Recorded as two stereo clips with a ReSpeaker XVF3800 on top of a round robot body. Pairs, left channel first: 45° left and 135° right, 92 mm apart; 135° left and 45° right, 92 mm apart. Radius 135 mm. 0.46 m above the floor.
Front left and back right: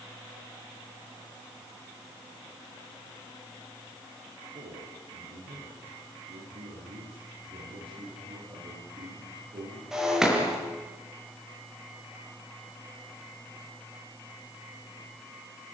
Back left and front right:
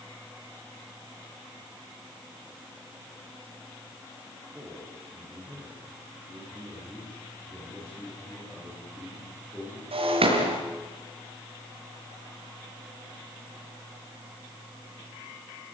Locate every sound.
4.5 s a man speaking: 130° right, 8.5 m; by 9.8 s 150° right, 15 m
9.9 s breaking glass: 50° right, 5 m